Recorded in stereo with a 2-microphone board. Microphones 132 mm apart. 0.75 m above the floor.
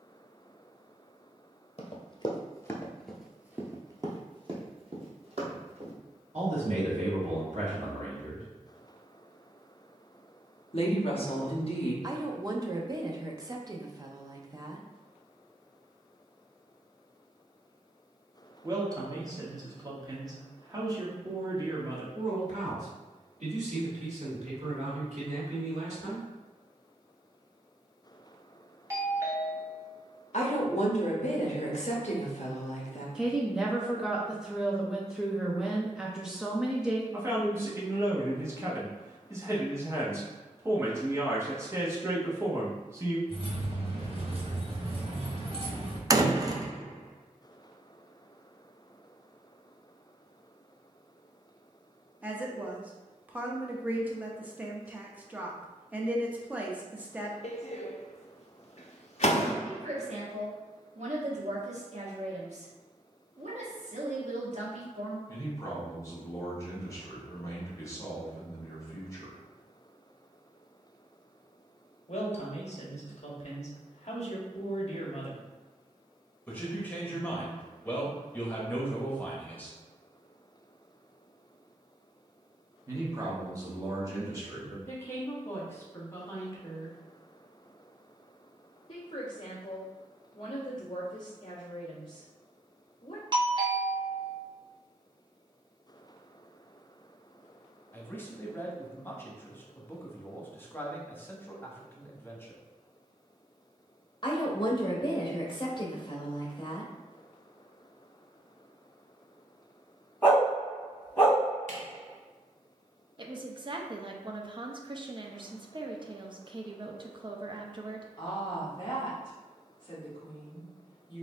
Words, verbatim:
All this made a favorable impression on the Rangers. Lady Russell, indeed. I don't wonder a bit at her accepting a fellow like that. Well, Tommy, said Missus Clubpins, how's your poor dear mother? We're old pals. Did you see the piece in the paper about her kidnapping me last time? I don't wonder a bit at her accepting a fellow like that. Katie never forgot the thrill that went through her when, after so many days... I found him sitting alone in his cabin, his head in his hands, torment in the eyes that stared straight before him. So you... As it was, Parliament agreed to let the stamp tax drop, and in its place, established... For example, one of the dwarfest aggeratums. What a silly little dumpy form. Many problems of large industry remain to be solved in the near future. Well, Tommy, said Missus Clubpins, how's your poor dear mother? But should you change your mind, well, you'll have no trouble finding us. Many problems of large industry. There came a voice from behind her. Take, for example, one of the dwarfest aggeratums. What? I've recently read with much interest a book of yours describing a Central African adventure. I don't wonder a bit at her accepting a fellow like that. It was exactly like one of Hans Christian Andersen's fairy tales, Katie wrote to Clover afterward. Ah, that, said the Queen.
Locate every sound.
1.8 s running footsteps: 50° left (ahead or behind), 1.0 m; by 5.9 s 55° right (ahead or behind), 1.9 m
6.3 s a man speaking: 60° right (ahead or behind), 1.8 m
10.7 s a woman speaking: 50° left (ahead or behind), 0.9 m
12.0 s a woman speaking: 30° right (ahead or behind), 0.6 m
18.6 s a man speaking: 30° right (ahead or behind), 1.0 m
22.1 s a man speaking: 65° right (ahead or behind), 1.8 m
28.9 s a doorbell: 20° right (ahead or behind), 1.0 m
30.3 s a woman speaking: 60° left (ahead or behind), 0.9 m
33.1 s a woman speaking: 5° right (ahead or behind), 0.6 m
37.1 s a man speaking: 20° right (ahead or behind), 1.0 m
43.3 s keys jangling: 50° right (ahead or behind), 1.1 m
46.1 s a door slam: 25° right (ahead or behind), 0.6 m
52.2 s a woman speaking: 10° right (ahead or behind), 0.7 m
57.4 s a door slam: 55° left (ahead or behind), 0.5 m
59.6 s a woman speaking: 60° right (ahead or behind), 1.3 m
65.3 s a man speaking: 25° left (ahead or behind), 1.5 m
72.1 s a man speaking: 55° left (ahead or behind), 1.3 m
76.5 s a man speaking: 15° left (ahead or behind), 1.1 m
82.9 s a man speaking: 25° right (ahead or behind), 1.1 m
84.9 s a woman speaking: 20° left (ahead or behind), 1.1 m
88.9 s a woman speaking: 35° left (ahead or behind), 1.8 m
93.3 s a doorbell: 35° right (ahead or behind), 1.1 m
97.9 s a man speaking: 15° left (ahead or behind), 0.9 m
104.2 s a woman speaking: 35° left (ahead or behind), 0.7 m
110.2 s a dog barking: 10° left (ahead or behind), 1.7 m
111.7 s a camera shutter: 70° right (ahead or behind), 1.7 m
113.2 s a woman speaking: 40° right (ahead or behind), 0.6 m
118.2 s a woman speaking: 40° left (ahead or behind), 1.2 m